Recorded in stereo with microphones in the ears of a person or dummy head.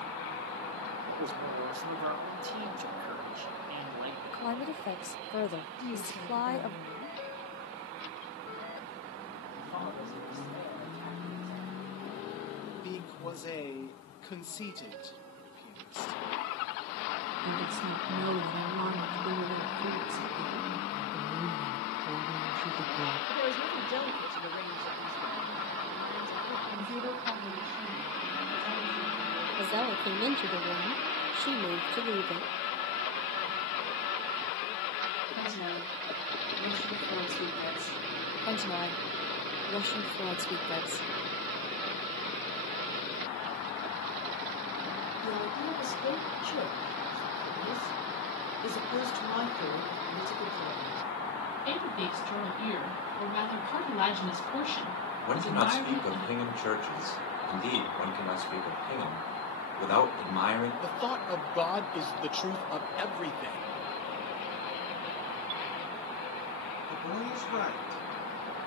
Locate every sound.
1.1 s a man speaking: 80° right, 1.3 m
4.3 s a woman speaking: 45° left (ahead or behind), 0.5 m
5.8 s a woman speaking: 50° left (ahead or behind), 1.8 m
9.6 s a woman speaking: 80° left, 7 m
12.8 s a man speaking: 25° left (ahead or behind), 1.5 m
17.4 s a woman speaking: 65° right (ahead or behind), 0.9 m
21.1 s a woman speaking: 5° right (ahead or behind), 0.8 m
23.3 s a woman speaking: 60° left (ahead or behind), 1.3 m
26.7 s a woman speaking: 15° right (ahead or behind), 2.5 m
29.6 s a woman speaking: 20° right (ahead or behind), 0.6 m
35.3 s a woman speaking: 80° left, 2.5 m
38.4 s a woman speaking: 20° left (ahead or behind), 1.0 m
45.2 s a woman speaking: 75° left (ahead or behind), 3 m
51.6 s a woman speaking: 45° left (ahead or behind), 7.5 m
55.2 s a man speaking: 85° left, 5 m
60.8 s a man speaking: 10° left (ahead or behind), 0.8 m
66.9 s a man speaking: 80° left, 7.5 m